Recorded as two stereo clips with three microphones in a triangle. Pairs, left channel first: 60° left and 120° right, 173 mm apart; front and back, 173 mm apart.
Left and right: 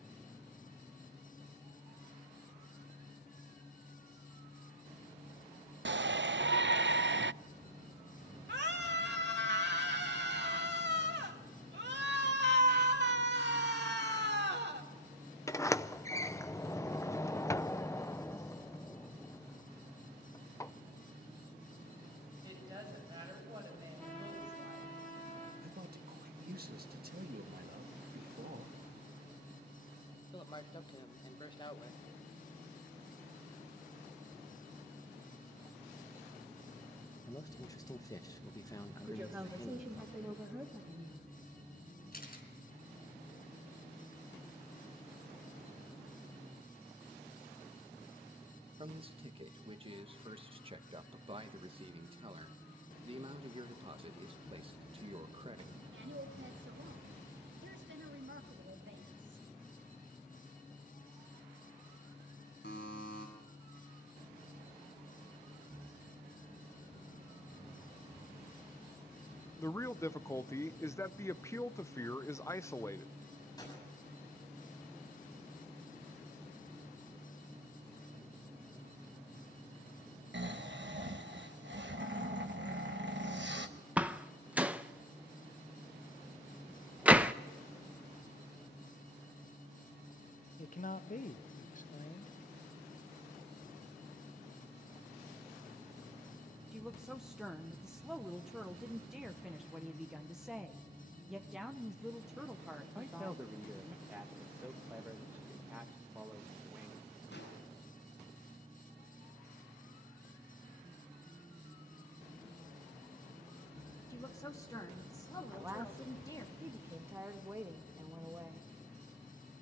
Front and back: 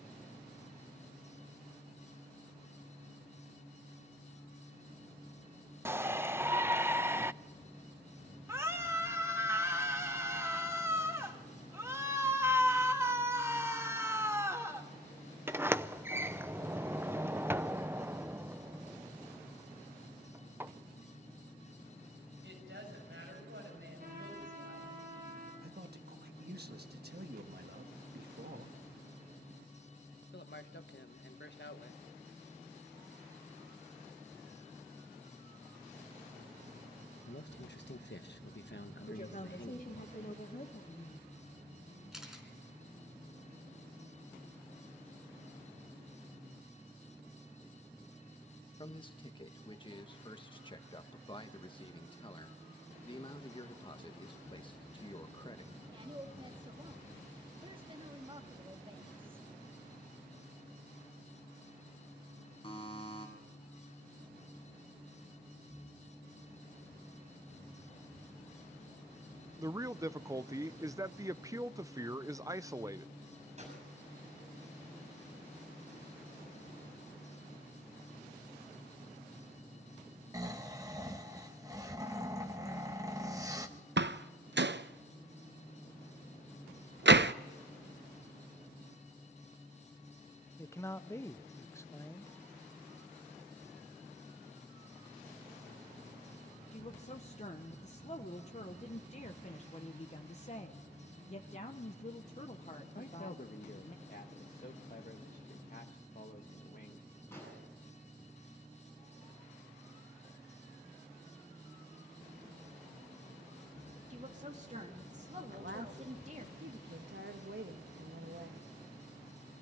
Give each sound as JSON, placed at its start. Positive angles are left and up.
{"t": 5.8, "sound": "a shout", "azimuth_deg": -105, "distance_m": 0.5}
{"t": 8.5, "sound": "a scream", "azimuth_deg": -105, "distance_m": 2.5}
{"t": 15.5, "sound": "a sliding door", "azimuth_deg": 115, "distance_m": 0.5}
{"t": 22.4, "sound": "a woman speaking", "azimuth_deg": 175, "distance_m": 7.0}
{"t": 24.0, "sound": "a trumpet", "azimuth_deg": 145, "distance_m": 8.0}
{"t": 25.6, "sound": "a man speaking", "azimuth_deg": -155, "distance_m": 1.3}
{"t": 30.3, "sound": "a man speaking", "azimuth_deg": -5, "distance_m": 1.3}
{"t": 37.3, "sound": "a man speaking", "azimuth_deg": -10, "distance_m": 1.0}
{"t": 39.0, "sound": "a woman speaking", "azimuth_deg": -45, "distance_m": 2.5}
{"t": 42.1, "sound": "a camera shutter", "azimuth_deg": 95, "distance_m": 3.5}
{"t": 48.8, "sound": "a man speaking", "azimuth_deg": -60, "distance_m": 1.4}
{"t": 55.8, "sound": "a woman speaking", "azimuth_deg": -120, "distance_m": 1.6}
{"t": 62.6, "sound": "a buzzer", "azimuth_deg": 60, "distance_m": 4.0}
{"t": 69.6, "sound": "a man speaking", "azimuth_deg": 120, "distance_m": 0.5}
{"t": 73.6, "sound": "a gunshot", "azimuth_deg": 130, "distance_m": 7.0}
{"t": 80.3, "sound": "snoring", "azimuth_deg": -110, "distance_m": 1.2}
{"t": 84.0, "sound": "a door slam", "azimuth_deg": 160, "distance_m": 0.6}
{"t": 90.6, "sound": "a man speaking", "azimuth_deg": 70, "distance_m": 0.7}
{"t": 96.7, "sound": "a woman speaking", "azimuth_deg": -35, "distance_m": 0.9}
{"t": 103.0, "sound": "a man speaking", "azimuth_deg": -40, "distance_m": 0.9}
{"t": 107.3, "sound": "an explosion", "azimuth_deg": 75, "distance_m": 8.0}
{"t": 114.1, "sound": "a woman speaking", "azimuth_deg": 130, "distance_m": 2.5}
{"t": 115.5, "sound": "a woman speaking", "azimuth_deg": 165, "distance_m": 1.5}